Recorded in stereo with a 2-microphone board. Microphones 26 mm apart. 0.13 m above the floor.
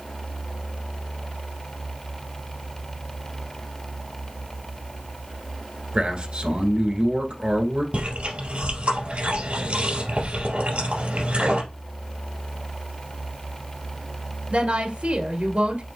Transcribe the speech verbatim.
Crafts on New York artwork. Then I fear you won't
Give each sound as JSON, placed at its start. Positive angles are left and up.
{"t": 5.9, "sound": "a man speaking", "side_deg": -50, "distance_m": 1.6}
{"t": 7.9, "sound": "chewing", "side_deg": -55, "distance_m": 3.0}
{"t": 14.5, "sound": "a woman speaking", "side_deg": -55, "distance_m": 2.5}